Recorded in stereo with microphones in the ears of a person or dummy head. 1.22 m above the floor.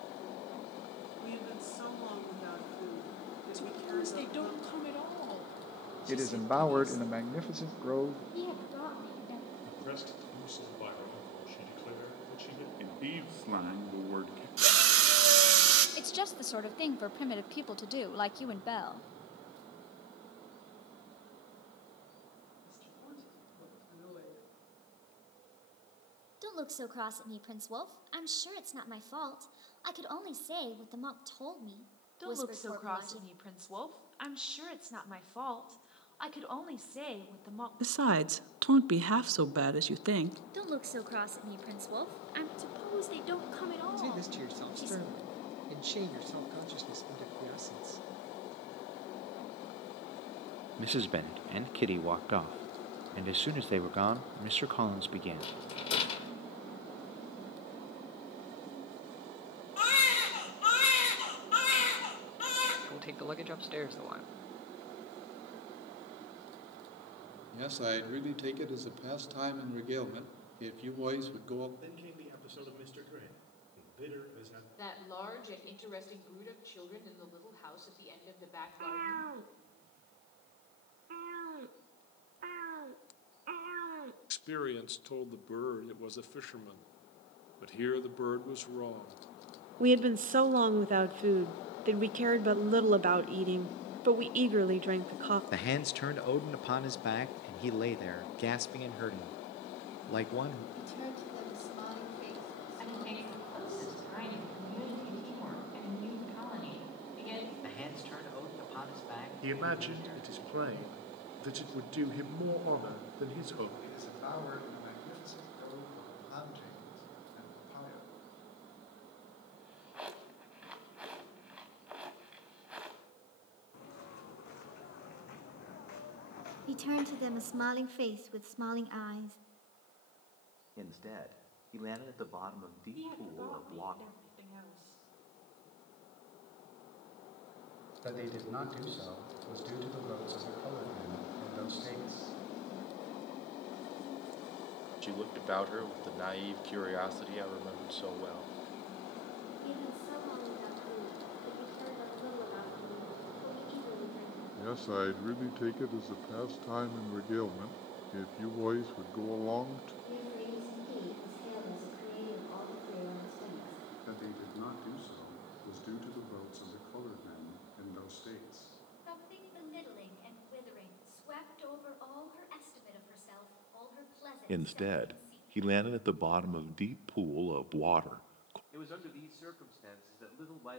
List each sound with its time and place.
1.2 s a woman speaking: 75° left (ahead or behind), 3.5 m
3.5 s a woman speaking: 55° left (ahead or behind), 3 m
6.1 s a man speaking: 10° right (ahead or behind), 0.8 m
8.3 s a woman speaking: 25° left (ahead or behind), 2.5 m
9.7 s a man speaking: 50° left (ahead or behind), 4 m
12.8 s a man speaking: 45° right (ahead or behind), 1.8 m
14.6 s a drill: 85° right, 2.5 m
16.0 s a woman speaking: 25° left (ahead or behind), 0.7 m
22.6 s a woman speaking: 55° left (ahead or behind), 6.5 m
26.4 s a woman speaking: 25° right (ahead or behind), 1.7 m
32.2 s a woman speaking: 5° right (ahead or behind), 2.5 m
37.8 s a woman speaking: 90° right, 0.7 m
40.5 s a woman speaking: 45° right (ahead or behind), 0.8 m
42.6 s a woman speaking: 65° left (ahead or behind), 1.1 m
44.0 s a man speaking: 65° right (ahead or behind), 1.1 m
50.8 s a man speaking: 35° right (ahead or behind), 0.6 m
55.4 s a rattle: 30° left (ahead or behind), 3 m
59.8 s a baby crying: 45° left (ahead or behind), 3.5 m
62.9 s a man speaking: 5° right (ahead or behind), 1.2 m
67.5 s a man speaking: 45° right (ahead or behind), 2.5 m
71.8 s a man speaking: 45° right (ahead or behind), 4 m
74.8 s a woman speaking: 20° left (ahead or behind), 3.5 m
78.7 s a cat meowing: 50° right (ahead or behind), 1.0 m
84.3 s a man speaking: 65° left (ahead or behind), 1.5 m
89.8 s a woman speaking: 40° right (ahead or behind), 0.9 m
95.5 s a man speaking: 55° left (ahead or behind), 0.7 m
100.7 s a woman speaking: 40° left (ahead or behind), 6.5 m
102.8 s a woman speaking: 10° left (ahead or behind), 8.5 m
107.6 s a man speaking: 10° left (ahead or behind), 4.5 m
109.4 s a man speaking: 70° right (ahead or behind), 1.8 m
113.8 s a man speaking: 75° left (ahead or behind), 9 m
119.5 s a drawer: 10° right (ahead or behind), 2.0 m
123.7 s footsteps: 65° left (ahead or behind), 3.5 m; by 127.7 s 40° left (ahead or behind), 1.8 m
126.7 s a woman speaking: 80° right, 1.6 m
130.8 s a man speaking: 15° right (ahead or behind), 2 m
132.9 s a woman speaking: 40° right (ahead or behind), 3.5 m
138.0 s a man speaking: 10° right (ahead or behind), 5 m
145.0 s a man speaking: 5° right (ahead or behind), 1.9 m
149.6 s a woman speaking: 70° left (ahead or behind), 3 m
154.6 s a man speaking: centre (ahead or behind), 0.7 m
160.0 s a woman speaking: 50° left (ahead or behind), 5.5 m
164.1 s a man speaking: 85° left, 2.5 m
169.1 s a woman speaking: 55° left (ahead or behind), 6 m
174.5 s a man speaking: 40° right (ahead or behind), 0.6 m
178.7 s a man speaking: 10° left (ahead or behind), 2.5 m